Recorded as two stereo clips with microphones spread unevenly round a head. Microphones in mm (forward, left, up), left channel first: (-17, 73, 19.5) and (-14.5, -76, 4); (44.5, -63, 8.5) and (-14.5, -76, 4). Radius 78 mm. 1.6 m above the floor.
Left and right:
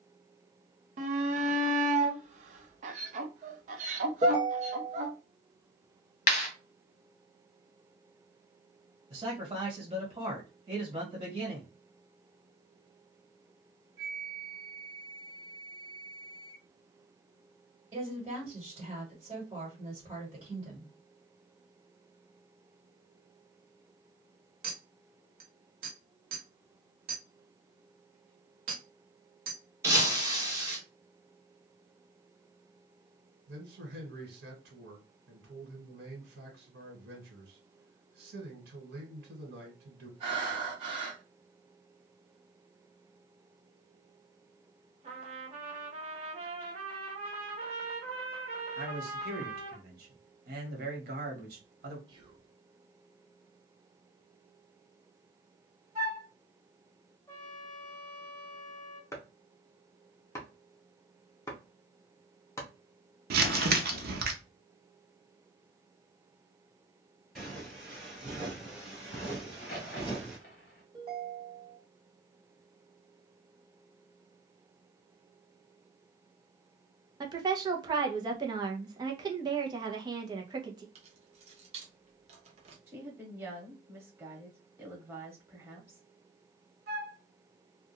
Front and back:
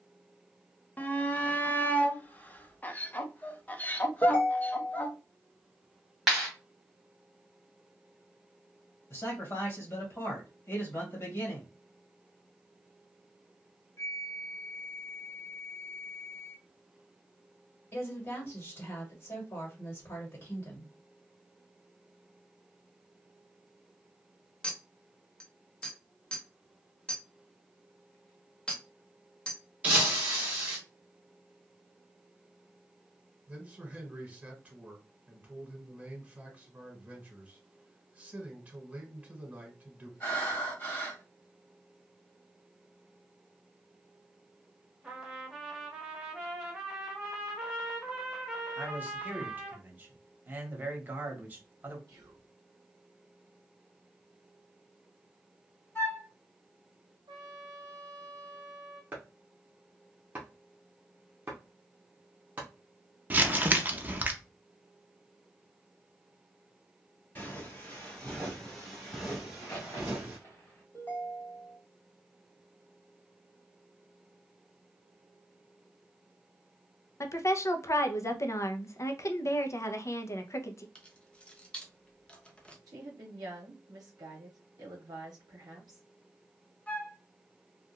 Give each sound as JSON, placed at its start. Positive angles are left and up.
{"t": 1.0, "sound": "a shout", "azimuth_deg": -50, "distance_m": 0.7}
{"t": 4.2, "sound": "a ringtone", "azimuth_deg": -40, "distance_m": 1.0}
{"t": 6.3, "sound": "a clap", "azimuth_deg": 100, "distance_m": 0.8}
{"t": 9.1, "sound": "a man speaking", "azimuth_deg": -25, "distance_m": 1.4}
{"t": 14.0, "sound": "a flute", "azimuth_deg": -30, "distance_m": 0.7}
{"t": 17.9, "sound": "a woman speaking", "azimuth_deg": -25, "distance_m": 1.3}
{"t": 24.6, "sound": "a clink", "azimuth_deg": -55, "distance_m": 0.8}
{"t": 29.8, "sound": "breaking glass", "azimuth_deg": -145, "distance_m": 1.1}
{"t": 33.5, "sound": "a man speaking", "azimuth_deg": -105, "distance_m": 1.3}
{"t": 40.2, "sound": "breathing", "azimuth_deg": -35, "distance_m": 1.5}
{"t": 45.0, "sound": "a trumpet", "azimuth_deg": -95, "distance_m": 0.9}
{"t": 48.8, "sound": "a man speaking", "azimuth_deg": -105, "distance_m": 1.1}
{"t": 52.1, "sound": "whispering", "azimuth_deg": -145, "distance_m": 0.7}
{"t": 56.0, "sound": "a flute", "azimuth_deg": -25, "distance_m": 1.7}
{"t": 57.3, "sound": "a trumpet", "azimuth_deg": 170, "distance_m": 0.8}
{"t": 59.1, "sound": "chopping", "azimuth_deg": 135, "distance_m": 0.6}
{"t": 63.3, "sound": "crumpling", "azimuth_deg": -105, "distance_m": 0.6}
{"t": 67.3, "sound": "footsteps", "azimuth_deg": 10, "distance_m": 1.8}
{"t": 69.4, "sound": "a crack", "azimuth_deg": 65, "distance_m": 0.9}
{"t": 70.9, "sound": "a ringtone", "azimuth_deg": -25, "distance_m": 1.6}
{"t": 77.2, "sound": "a woman speaking", "azimuth_deg": -25, "distance_m": 0.5}
{"t": 81.0, "sound": "keys jangling", "azimuth_deg": -45, "distance_m": 0.7}
{"t": 82.9, "sound": "a woman speaking", "azimuth_deg": -170, "distance_m": 0.8}
{"t": 86.9, "sound": "a flute", "azimuth_deg": -50, "distance_m": 0.7}